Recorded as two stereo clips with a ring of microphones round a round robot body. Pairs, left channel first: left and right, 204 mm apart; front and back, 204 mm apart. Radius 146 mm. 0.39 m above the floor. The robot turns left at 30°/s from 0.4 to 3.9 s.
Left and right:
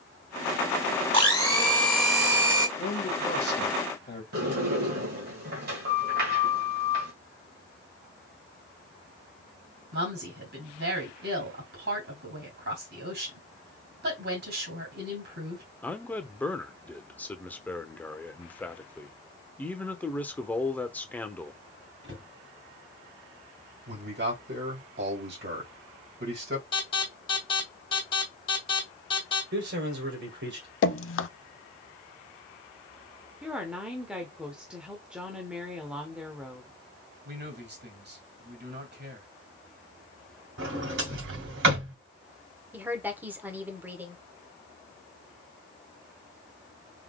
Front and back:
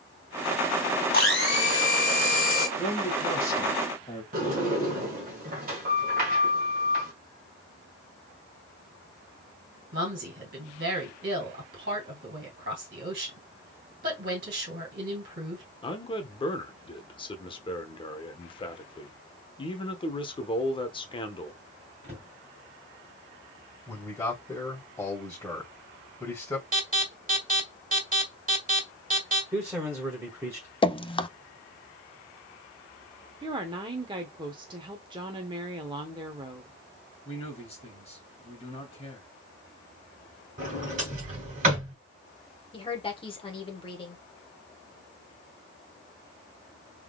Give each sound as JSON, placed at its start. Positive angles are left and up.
{"t": 1.1, "sound": "a blender", "azimuth_deg": 30, "distance_m": 2.5}
{"t": 2.8, "sound": "a man speaking", "azimuth_deg": 85, "distance_m": 1.9}
{"t": 4.3, "sound": "a sliding door", "azimuth_deg": -130, "distance_m": 1.6}
{"t": 9.9, "sound": "a woman speaking", "azimuth_deg": -130, "distance_m": 2.5}
{"t": 15.8, "sound": "a man speaking", "azimuth_deg": 20, "distance_m": 0.8}
{"t": 22.0, "sound": "a cupboard door", "azimuth_deg": -120, "distance_m": 2.5}
{"t": 23.9, "sound": "a man speaking", "azimuth_deg": -75, "distance_m": 2.5}
{"t": 26.7, "sound": "an alarm", "azimuth_deg": 150, "distance_m": 2.5}
{"t": 29.5, "sound": "a man speaking", "azimuth_deg": -105, "distance_m": 2.0}
{"t": 30.8, "sound": "dripping", "azimuth_deg": 70, "distance_m": 0.5}
{"t": 33.4, "sound": "a woman speaking", "azimuth_deg": -170, "distance_m": 0.8}
{"t": 37.2, "sound": "a man speaking", "azimuth_deg": -65, "distance_m": 2.5}
{"t": 40.6, "sound": "a sliding door", "azimuth_deg": -125, "distance_m": 2.5}
{"t": 42.7, "sound": "a woman speaking", "azimuth_deg": -20, "distance_m": 1.2}